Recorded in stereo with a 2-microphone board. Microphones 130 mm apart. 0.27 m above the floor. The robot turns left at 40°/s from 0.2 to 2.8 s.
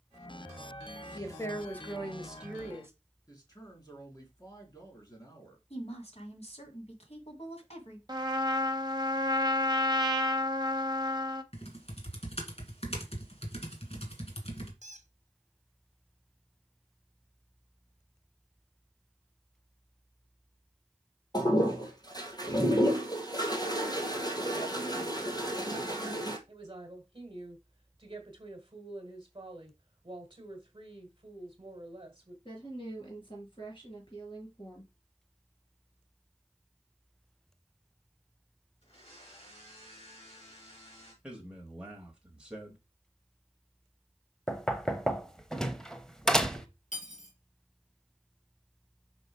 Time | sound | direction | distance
1.1 | a woman speaking | 40° left | 1.5 m
3.3 | a man speaking | 30° left (ahead or behind) | 3 m
5.7 | a woman speaking | 50° left (ahead or behind) | 2.0 m
8.1 | a trumpet | 35° right (ahead or behind) | 0.8 m
11.5 | typing on a keyboard | 50° left (ahead or behind) | 1.8 m
14.8 | a squeak | 65° right (ahead or behind) | 1.1 m
21.3 | a toilet flushing | 30° left (ahead or behind) | 1.6 m
26.5 | a woman speaking | 35° right (ahead or behind) | 1.7 m
32.5 | a woman speaking | 40° left (ahead or behind) | 3.5 m
38.8 | a blender | 50° left (ahead or behind) | 3.5 m
41.2 | a man speaking | 10° right (ahead or behind) | 1.2 m
44.5 | knocking | 5° left (ahead or behind) | 0.7 m
46.9 | cutlery clinking | 70° left (ahead or behind) | 3 m